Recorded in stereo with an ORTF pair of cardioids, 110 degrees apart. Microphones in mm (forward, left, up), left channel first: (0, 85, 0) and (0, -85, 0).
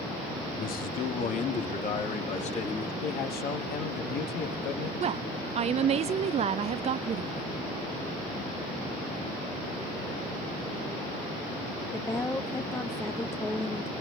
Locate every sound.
0.6 s a man speaking: 60° left, 3 m; by 2.9 s 40° left, 4 m
3.0 s a man speaking: 65° left, 3.5 m
5.0 s a woman speaking: 40° right, 0.6 m
11.9 s a woman speaking: 15° left, 1.0 m